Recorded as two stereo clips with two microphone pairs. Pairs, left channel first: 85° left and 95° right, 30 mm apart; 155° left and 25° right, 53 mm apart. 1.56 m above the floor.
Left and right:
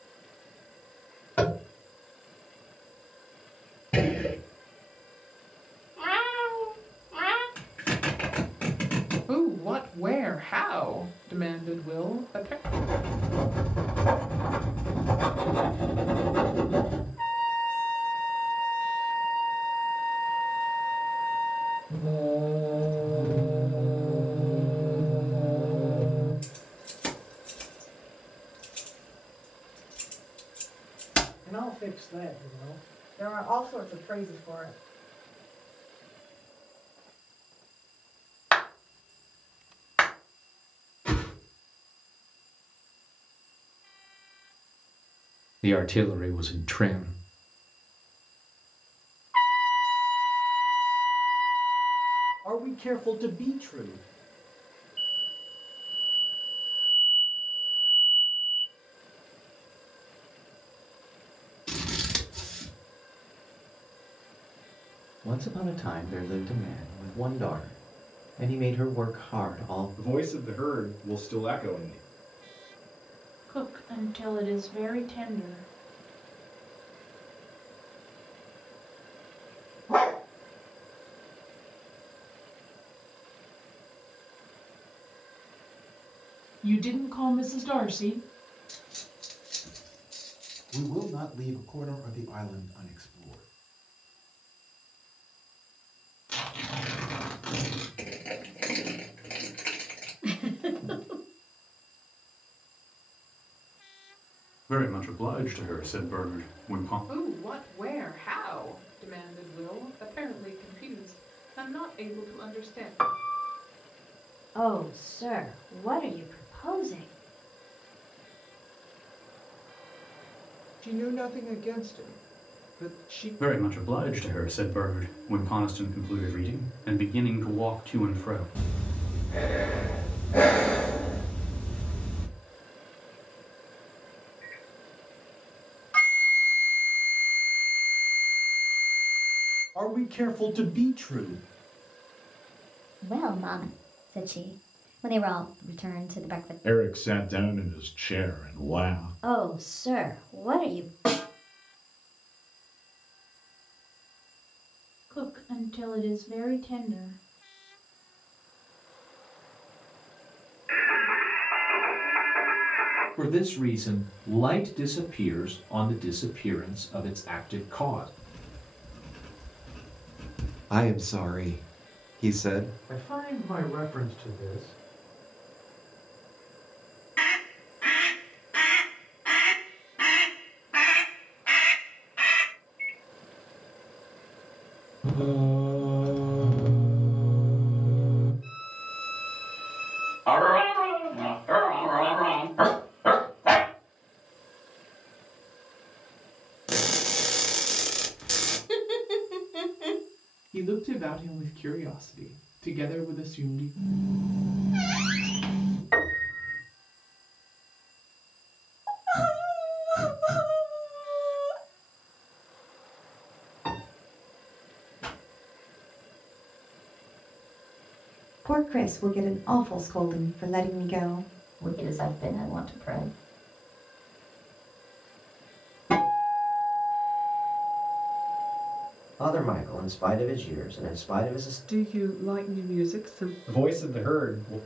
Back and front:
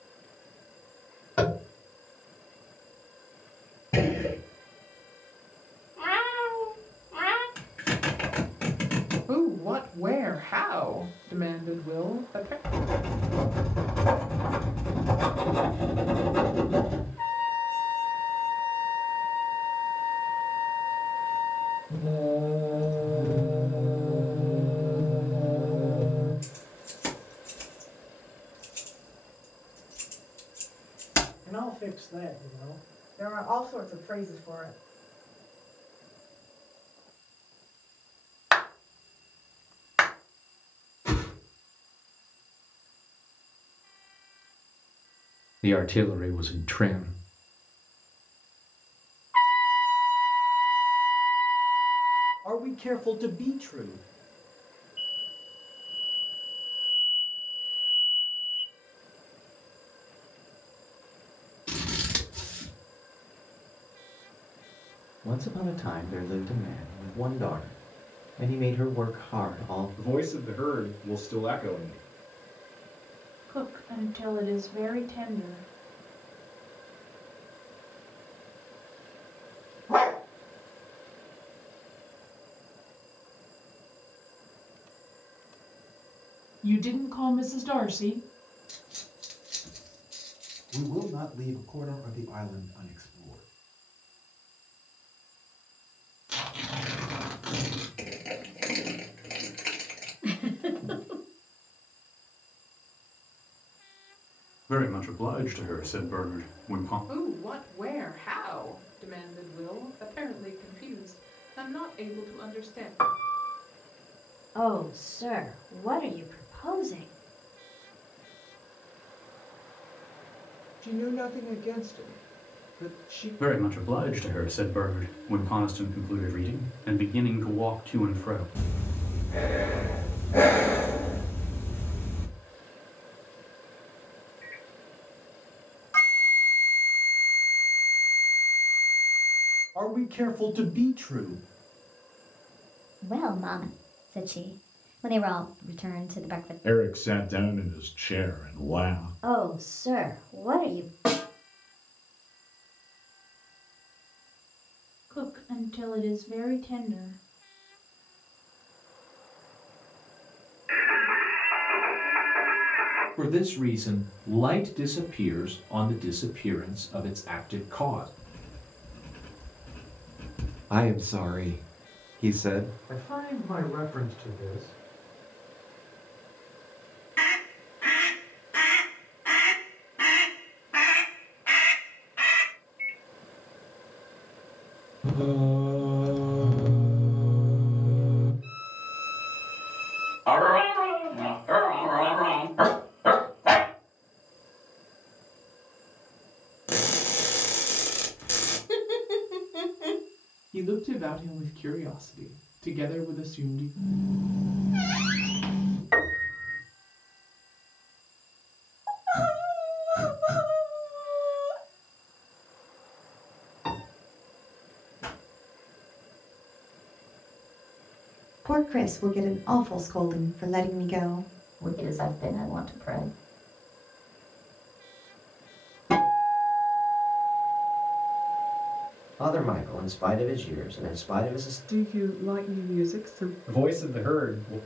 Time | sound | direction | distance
1.4 | tapping | 95° left | 1.6 m
3.9 | a gunshot | 135° left | 0.8 m
6.0 | a cat meowing | 125° left | 1.3 m
7.5 | a zipper | 90° left | 1.8 m
9.3 | a woman speaking | 20° right | 0.7 m
12.6 | writing | 75° left | 2.0 m
17.2 | a trumpet | 115° left | 0.7 m
21.9 | singing | 125° left | 1.6 m
26.4 | keys jangling | 130° left | 2 m
31.4 | a man speaking | 95° left | 1.7 m
33.2 | a woman speaking | 100° left | 2 m
38.5 | a clap | 55° left | 1.2 m
41.0 | a whoosh | 125° left | 1.1 m
45.6 | a man speaking | 135° left | 0.5 m
49.3 | a trumpet | 105° left | 0.6 m
52.4 | a man speaking | 85° left | 1.0 m
55.0 | an explosion | 55° left | 1.7 m
61.7 | scissors | 130° left | 0.9 m
65.2 | a man speaking | 130° left | 1.4 m
70.0 | a man speaking | 125° left | 2.0 m
73.5 | a woman speaking | 15° right | 0.8 m
79.9 | a dog barking | 120° left | 2 m
86.6 | a woman speaking | 130° left | 1.6 m
88.7 | a dropped coin | 40° left | 0.9 m
90.7 | a man speaking | 15° right | 0.9 m
96.3 | tearing paper | 50° left | 0.9 m
98.0 | crushing | 80° left | 1.2 m
100.2 | a giggle | 70° right | 0.6 m
104.7 | a man speaking | 110° left | 1.0 m
107.1 | a woman speaking | 80° left | 1.5 m
113.0 | a piano | 160° left | 0.6 m
114.5 | a woman speaking | 110° left | 1.3 m
120.8 | a woman speaking | 140° left | 1.2 m
123.4 | a man speaking | 100° left | 1.0 m
128.6 | breathing | 110° left | 0.8 m
134.4 | a microwave | 110° left | 0.8 m
135.9 | a flute | 125° left | 0.5 m
139.8 | a man speaking | 30° left | 0.9 m
143.0 | a woman speaking | 85° right | 0.5 m
146.6 | a man speaking | 115° left | 0.7 m
149.2 | a woman speaking | 10° right | 0.7 m
151.1 | a snare drum | 45° left | 1.3 m
155.1 | a woman speaking | 85° left | 1.9 m
160.7 | singing | 55° left | 1.6 m
163.2 | a man speaking | 50° left | 0.7 m
168.2 | writing | 170° left | 0.9 m
170.7 | a man speaking | 15° left | 0.6 m
172.9 | a man speaking | 120° left | 1.1 m
177.2 | a scream | 105° left | 1.1 m
182.8 | a microwave | 15° left | 0.6 m
185.0 | singing | 65° left | 0.6 m
188.4 | a violin | 40° left | 1.4 m
190.3 | a dog barking | 90° left | 2.0 m
196.7 | crushing | 145° left | 0.6 m
198.7 | laughter | 160° left | 0.8 m
200.5 | a woman speaking | 85° left | 2 m
203.8 | a squeak | 160° right | 0.8 m
205.9 | a piano | 65° left | 1.7 m
208.9 | crying | 5° left | 1.4 m
213.7 | a piano | 70° left | 1.6 m
215.0 | a pop | 120° left | 1.2 m
218.4 | a woman speaking | 75° left | 1.1 m
221.6 | a woman speaking | 90° left | 2 m
225.9 | a guitar | 80° left | 2 m
229.2 | a man speaking | 75° left | 1.5 m
231.7 | a woman speaking | 30° right | 0.6 m
233.5 | a man speaking | 40° left | 1.0 m